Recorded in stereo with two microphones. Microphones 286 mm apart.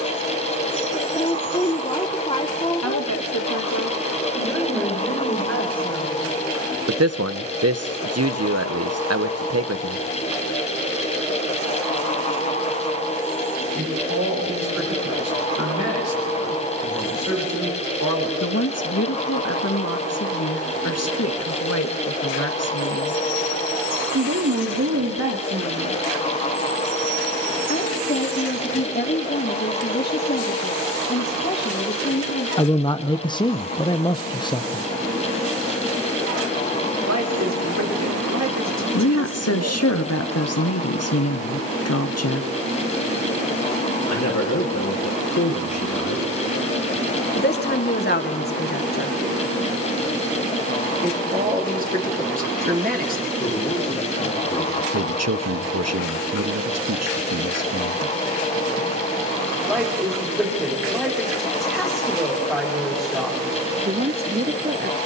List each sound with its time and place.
1.1 s a woman speaking: 20° left (ahead or behind), 0.9 m
2.8 s a woman speaking: 80° left, 1.9 m
4.3 s a woman speaking: 5° left (ahead or behind), 7 m
6.9 s a man speaking: 60° right (ahead or behind), 0.8 m
13.8 s a man speaking: 65° right (ahead or behind), 10 m
18.4 s a woman speaking: 60° left (ahead or behind), 1.8 m
24.1 s a woman speaking: 70° right (ahead or behind), 2.5 m
27.7 s a woman speaking: 35° left (ahead or behind), 3 m
32.6 s a man speaking: 15° left (ahead or behind), 0.6 m
37.1 s a woman speaking: 70° right (ahead or behind), 2.5 m
38.9 s a woman speaking: 60° left (ahead or behind), 0.9 m
44.1 s a man speaking: 65° left (ahead or behind), 1.8 m
47.4 s a woman speaking: 35° left (ahead or behind), 1.6 m
51.0 s a man speaking: 30° right (ahead or behind), 3.5 m
53.4 s a man speaking: 20° left (ahead or behind), 5 m
54.9 s a man speaking: 65° right (ahead or behind), 0.8 m
59.7 s a woman speaking: 5° right (ahead or behind), 4 m
63.8 s a woman speaking: 35° right (ahead or behind), 0.7 m